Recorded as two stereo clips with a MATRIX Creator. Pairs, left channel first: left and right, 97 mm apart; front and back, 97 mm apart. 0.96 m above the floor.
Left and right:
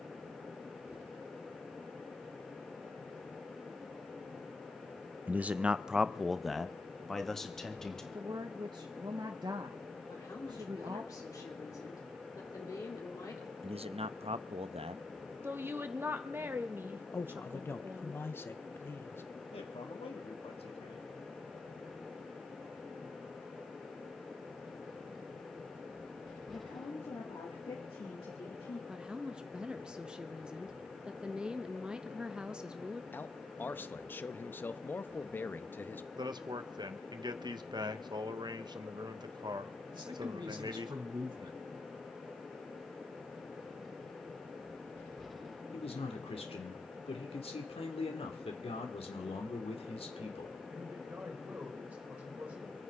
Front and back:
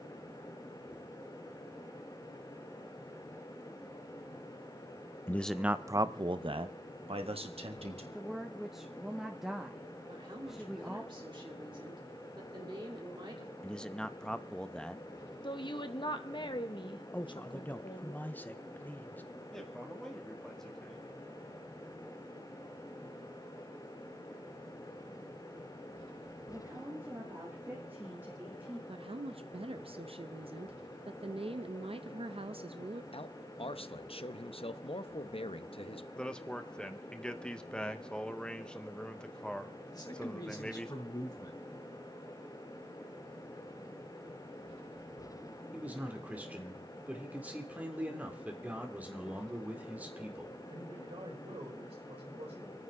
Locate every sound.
5.3 s a man speaking: 35° right, 0.5 m; by 8.0 s 175° left, 2.0 m
8.1 s a woman speaking: 95° right, 0.9 m
10.1 s a woman speaking: 145° left, 3 m
13.6 s a man speaking: 80° right, 0.7 m
15.4 s a woman speaking: 25° right, 1.2 m
17.1 s a man speaking: 50° left, 0.7 m
19.5 s a man speaking: 85° left, 1.9 m
26.5 s a woman speaking: 110° left, 2.5 m
28.9 s a woman speaking: 170° right, 0.6 m
33.1 s a man speaking: 20° left, 0.7 m
36.2 s a man speaking: 80° right, 0.9 m
39.9 s a man speaking: 50° right, 3 m
45.7 s a man speaking: 105° left, 2.5 m
50.7 s a man speaking: 165° right, 3.5 m